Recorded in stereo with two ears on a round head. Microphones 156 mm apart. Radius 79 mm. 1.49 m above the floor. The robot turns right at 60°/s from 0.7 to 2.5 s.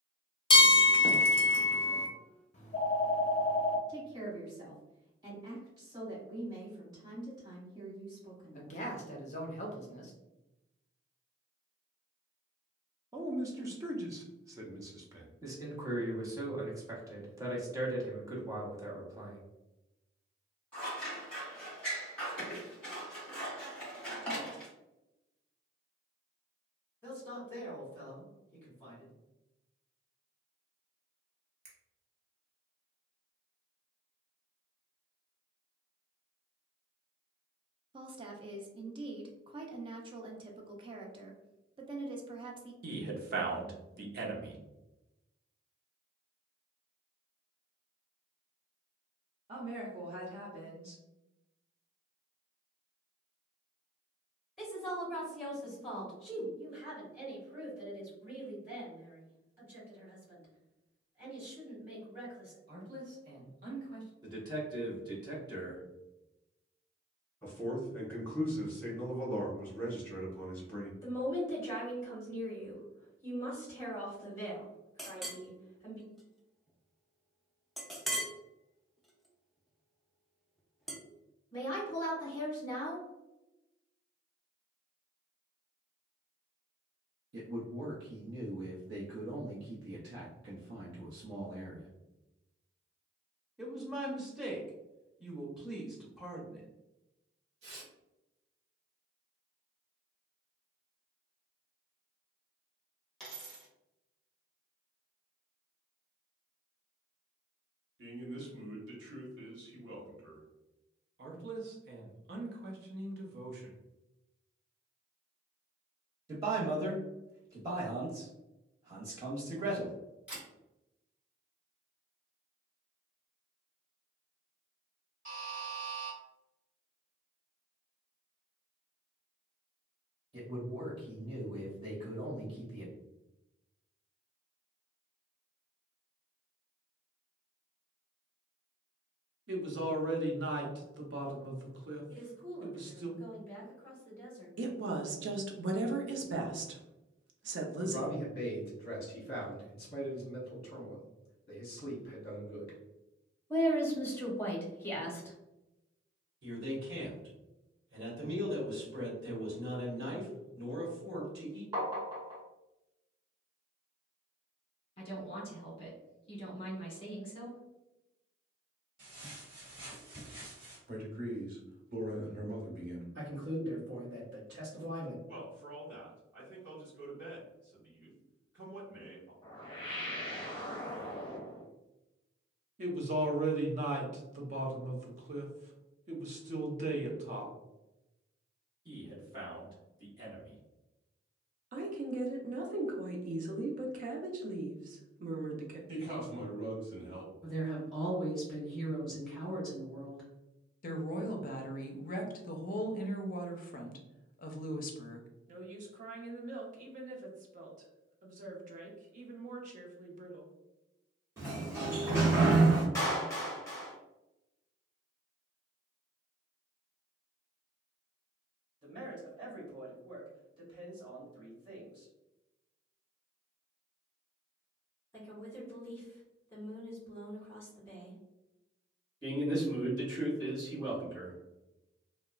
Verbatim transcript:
Take care of yourself and act so that we may from time to time hear you spoken of. Aghast at his own helplessness. "Oh, Mister Sturgis," said Missus Penn. This inquiry was so unexpected that I stared at him a good while without replying. "They'll stop there, old fellow," he confided. Falstaff is, indeed, quite a natural and typical character, but then it is perhaps the... He had found the enemy. A miracle had happened. This is all Graciosa's fault. She... You haven't any proof that it is really them, Mary, objected her husband. And you shouldn't make reckless... Artless and unquestioned... The detective detector... A fourth and conclusive signal of alarm was registered upon his brain. "The moment the dragon comes near you, you must tear off the veil," cried he, and be "May I pull out the hairs now?" It would work, he knew, if they could only keep the attack confined to a small area. "It was my mistake. You will please to pardon it." Being in this mood, the truth is he welcomed her. Artless and unquestioning devotion. "Goodbye, Mother. Goodbye, Hans. Hans comes to Gretel." It would work, he knew, if they could only keep the... It was already night at the bottom of the cliff. "It is cooler it was here. Still... going back across the desert." It was just whatever is best, said Lizzie. When Robbie had bathed and dressed, he found, in spite of his mental turmoil, that his sleep had done him good. "Where is Mister White?" he asked. Here they camped, and at the meal that was spread, there was not a knife nor a fork to eat. "I don't want to help it. You don't mind my saying so?" By degrees, Laura and her mother began. "I conclude, therefore, that the test of lively..." "Well, for all that, I think I'll just go to bed," said the youth. "Come what may." It was already night at the bottom of the cliff. It was still day atop. He had found the enemy. "I can get at nothing quite easily but cabbage leaves," murmured the cat. "Take off my rugs and help." "There have always been heroes and cowards in the world." Their royal battery wrecked the whole inner waterfront of Louisburg. "No use crying in the milk, even if it's spilt," observed Drake, even more cheerfully brutal. "The merit of every poetic work depends on three things. Like a withered leaf, the moon is blown across the bay." Being in this mood, the truth is he welcomed her.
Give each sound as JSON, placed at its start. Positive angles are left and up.
{"t": 0.5, "sound": "a bell", "azimuth_deg": 55, "distance_m": 0.7}
{"t": 2.5, "sound": "a phone ringing", "side_deg": 40, "distance_m": 0.6}
{"t": 3.9, "sound": "a woman speaking", "side_deg": -20, "distance_m": 1.8}
{"t": 8.6, "sound": "a man speaking", "side_deg": 40, "distance_m": 0.5}
{"t": 13.1, "sound": "a man speaking", "side_deg": -15, "distance_m": 0.5}
{"t": 15.4, "sound": "a man speaking", "side_deg": -20, "distance_m": 0.8}
{"t": 20.7, "sound": "scissors", "side_deg": 5, "distance_m": 1.9}
{"t": 27.0, "sound": "a man speaking", "side_deg": 10, "distance_m": 1.6}
{"t": 31.6, "sound": "a finger snap", "side_deg": -45, "distance_m": 1.1}
{"t": 37.9, "sound": "a woman speaking", "side_deg": -30, "distance_m": 0.5}
{"t": 42.8, "sound": "a man speaking", "side_deg": -55, "distance_m": 0.6}
{"t": 49.5, "sound": "a woman speaking", "side_deg": -30, "distance_m": 0.7}
{"t": 54.6, "sound": "a woman speaking", "side_deg": 0, "distance_m": 1.4}
{"t": 56.6, "sound": "a woman speaking", "side_deg": -15, "distance_m": 1.8}
{"t": 62.7, "sound": "a man speaking", "side_deg": -50, "distance_m": 1.5}
{"t": 64.2, "sound": "a man speaking", "side_deg": -25, "distance_m": 1.1}
{"t": 67.4, "sound": "a man speaking", "side_deg": 10, "distance_m": 1.1}
{"t": 71.0, "sound": "a woman speaking", "side_deg": 20, "distance_m": 1.5}
{"t": 75.0, "sound": "a clink", "side_deg": 0, "distance_m": 0.5}
{"t": 81.5, "sound": "a woman speaking", "side_deg": 25, "distance_m": 1.2}
{"t": 87.3, "sound": "a man speaking", "side_deg": -70, "distance_m": 0.6}
{"t": 93.6, "sound": "a woman speaking", "side_deg": -5, "distance_m": 0.6}
{"t": 97.6, "sound": "tearing paper", "side_deg": -35, "distance_m": 1.3}
{"t": 103.2, "sound": "a dropped coin", "side_deg": 0, "distance_m": 1.1}
{"t": 108.0, "sound": "a man speaking", "side_deg": -75, "distance_m": 1.1}
{"t": 111.2, "sound": "a man speaking", "side_deg": -60, "distance_m": 0.7}
{"t": 116.3, "sound": "a man speaking", "side_deg": -35, "distance_m": 0.8}
{"t": 120.3, "sound": "a camera shutter", "side_deg": -5, "distance_m": 1.5}
{"t": 125.2, "sound": "a buzzer", "side_deg": -45, "distance_m": 1.4}
{"t": 130.3, "sound": "a man speaking", "side_deg": -30, "distance_m": 1.9}
{"t": 139.5, "sound": "a man speaking", "side_deg": -75, "distance_m": 0.8}
{"t": 142.1, "sound": "a woman speaking", "side_deg": 10, "distance_m": 1.1}
{"t": 144.6, "sound": "a woman speaking", "side_deg": -70, "distance_m": 0.6}
{"t": 147.8, "sound": "a man speaking", "side_deg": 35, "distance_m": 0.8}
{"t": 153.5, "sound": "a woman speaking", "side_deg": 15, "distance_m": 0.7}
{"t": 156.4, "sound": "a man speaking", "side_deg": -60, "distance_m": 1.2}
{"t": 161.7, "sound": "tapping", "side_deg": -25, "distance_m": 1.1}
{"t": 165.0, "sound": "a woman speaking", "side_deg": 30, "distance_m": 1.0}
{"t": 169.0, "sound": "footsteps", "side_deg": -35, "distance_m": 1.8}
{"t": 170.9, "sound": "a man speaking", "side_deg": -55, "distance_m": 0.9}
{"t": 173.2, "sound": "a man speaking", "side_deg": -60, "distance_m": 0.9}
{"t": 175.3, "sound": "a man speaking", "side_deg": -15, "distance_m": 1.5}
{"t": 179.4, "sound": "a whoosh", "side_deg": 25, "distance_m": 0.7}
{"t": 182.8, "sound": "a man speaking", "side_deg": -40, "distance_m": 0.7}
{"t": 188.8, "sound": "a man speaking", "side_deg": -25, "distance_m": 1.3}
{"t": 191.7, "sound": "a woman speaking", "side_deg": -50, "distance_m": 0.5}
{"t": 195.9, "sound": "a man speaking", "side_deg": -30, "distance_m": 2.0}
{"t": 197.4, "sound": "a woman speaking", "side_deg": 5, "distance_m": 1.1}
{"t": 200.8, "sound": "a woman speaking", "side_deg": 50, "distance_m": 0.5}
{"t": 205.5, "sound": "a woman speaking", "side_deg": -50, "distance_m": 0.7}
{"t": 211.4, "sound": "a sliding door", "side_deg": -15, "distance_m": 1.1}
{"t": 212.9, "sound": "a clap", "side_deg": 15, "distance_m": 0.8}
{"t": 218.8, "sound": "a man speaking", "side_deg": -30, "distance_m": 1.8}
{"t": 225.1, "sound": "a woman speaking", "side_deg": 15, "distance_m": 1.5}
{"t": 229.2, "sound": "a man speaking", "side_deg": -25, "distance_m": 1.5}